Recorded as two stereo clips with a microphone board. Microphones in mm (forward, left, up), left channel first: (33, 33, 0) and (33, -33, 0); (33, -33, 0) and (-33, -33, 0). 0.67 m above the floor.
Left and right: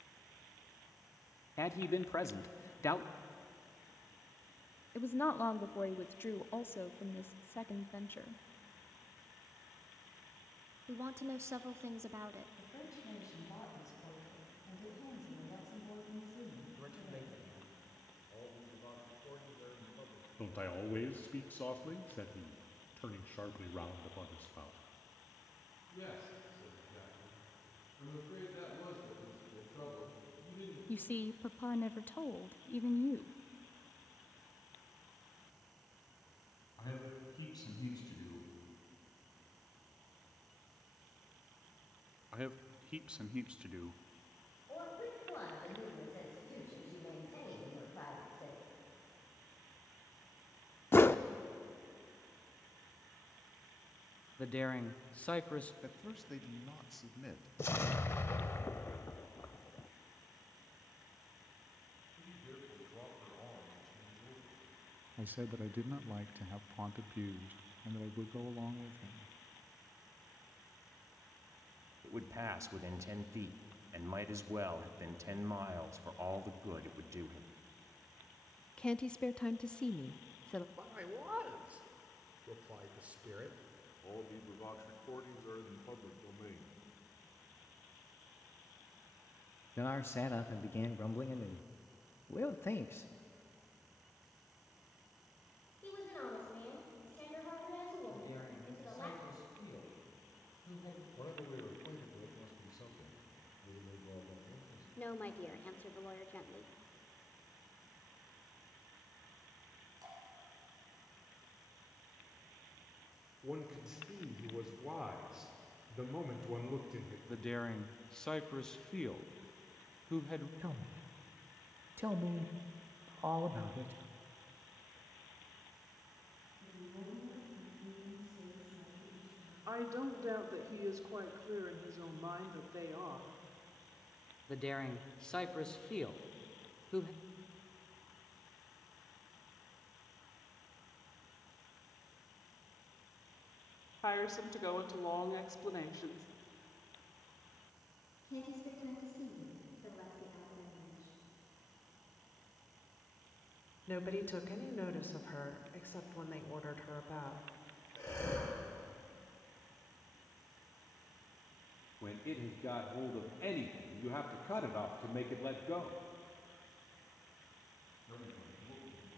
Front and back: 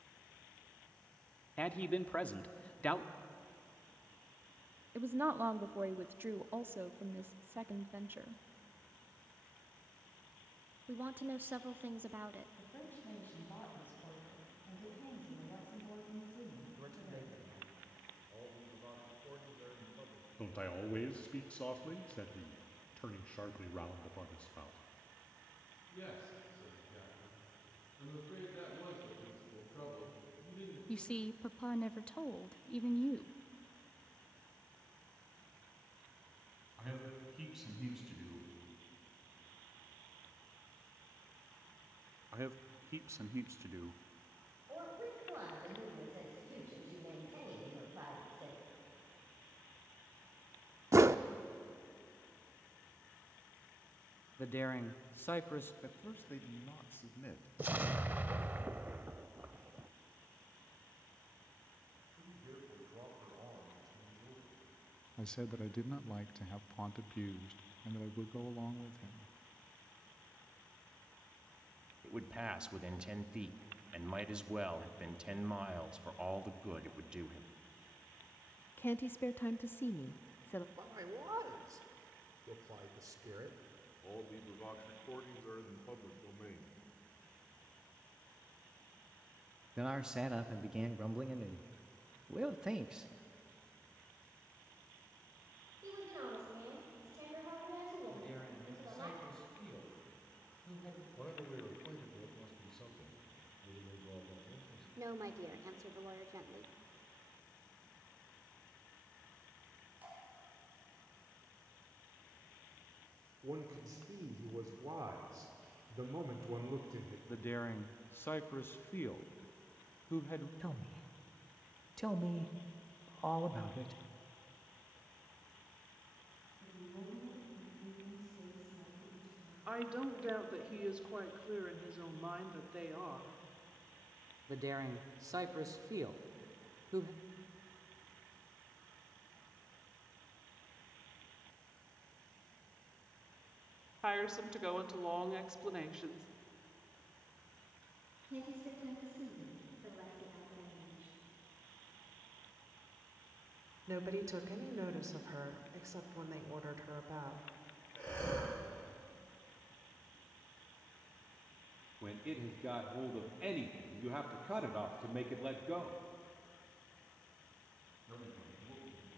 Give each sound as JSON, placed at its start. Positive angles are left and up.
{"t": 1.6, "sound": "a man speaking", "azimuth_deg": 65, "distance_m": 1.0}
{"t": 5.0, "sound": "a woman speaking", "azimuth_deg": 135, "distance_m": 0.7}
{"t": 10.9, "sound": "a woman speaking", "azimuth_deg": -125, "distance_m": 0.8}
{"t": 12.6, "sound": "a woman speaking", "azimuth_deg": 60, "distance_m": 5.0}
{"t": 16.8, "sound": "a man speaking", "azimuth_deg": -160, "distance_m": 3.0}
{"t": 18.3, "sound": "a man speaking", "azimuth_deg": 115, "distance_m": 2.5}
{"t": 20.4, "sound": "a man speaking", "azimuth_deg": 55, "distance_m": 1.1}
{"t": 25.9, "sound": "a man speaking", "azimuth_deg": 50, "distance_m": 7.5}
{"t": 30.9, "sound": "a woman speaking", "azimuth_deg": 60, "distance_m": 0.5}
{"t": 36.8, "sound": "a man speaking", "azimuth_deg": 95, "distance_m": 5.5}
{"t": 42.3, "sound": "a man speaking", "azimuth_deg": -160, "distance_m": 0.8}
{"t": 44.7, "sound": "a woman speaking", "azimuth_deg": 135, "distance_m": 3.5}
{"t": 50.9, "sound": "a whoosh", "azimuth_deg": 140, "distance_m": 0.6}
{"t": 54.4, "sound": "a man speaking", "azimuth_deg": 30, "distance_m": 0.8}
{"t": 55.8, "sound": "a man speaking", "azimuth_deg": 5, "distance_m": 1.0}
{"t": 57.6, "sound": "an explosion", "azimuth_deg": 125, "distance_m": 0.6}
{"t": 62.2, "sound": "a man speaking", "azimuth_deg": 175, "distance_m": 3.5}
{"t": 65.2, "sound": "a man speaking", "azimuth_deg": -65, "distance_m": 0.5}
{"t": 72.0, "sound": "a man speaking", "azimuth_deg": -105, "distance_m": 1.1}
{"t": 78.8, "sound": "a woman speaking", "azimuth_deg": 25, "distance_m": 0.6}
{"t": 80.8, "sound": "a man speaking", "azimuth_deg": -155, "distance_m": 1.9}
{"t": 84.0, "sound": "a man speaking", "azimuth_deg": 60, "distance_m": 1.9}
{"t": 89.8, "sound": "a man speaking", "azimuth_deg": 105, "distance_m": 0.7}
{"t": 95.8, "sound": "a woman speaking", "azimuth_deg": 150, "distance_m": 3.5}
{"t": 98.1, "sound": "a man speaking", "azimuth_deg": 80, "distance_m": 4.5}
{"t": 101.2, "sound": "a man speaking", "azimuth_deg": 80, "distance_m": 3.0}
{"t": 105.0, "sound": "a woman speaking", "azimuth_deg": 150, "distance_m": 1.4}
{"t": 110.0, "sound": "dripping", "azimuth_deg": -115, "distance_m": 5.0}
{"t": 113.4, "sound": "a man speaking", "azimuth_deg": -170, "distance_m": 1.8}
{"t": 117.3, "sound": "a man speaking", "azimuth_deg": 15, "distance_m": 1.0}
{"t": 120.6, "sound": "a man speaking", "azimuth_deg": -80, "distance_m": 1.0}
{"t": 126.6, "sound": "a woman speaking", "azimuth_deg": -90, "distance_m": 5.0}
{"t": 129.7, "sound": "a woman speaking", "azimuth_deg": -110, "distance_m": 1.7}
{"t": 134.5, "sound": "a man speaking", "azimuth_deg": 165, "distance_m": 1.2}
{"t": 144.0, "sound": "a woman speaking", "azimuth_deg": 100, "distance_m": 1.5}
{"t": 148.2, "sound": "a woman speaking", "azimuth_deg": 115, "distance_m": 10.0}
{"t": 153.9, "sound": "a woman speaking", "azimuth_deg": 145, "distance_m": 2.0}
{"t": 158.0, "sound": "breathing", "azimuth_deg": 60, "distance_m": 10.0}
{"t": 162.0, "sound": "a man speaking", "azimuth_deg": 110, "distance_m": 1.3}
{"t": 168.1, "sound": "a man speaking", "azimuth_deg": 115, "distance_m": 5.5}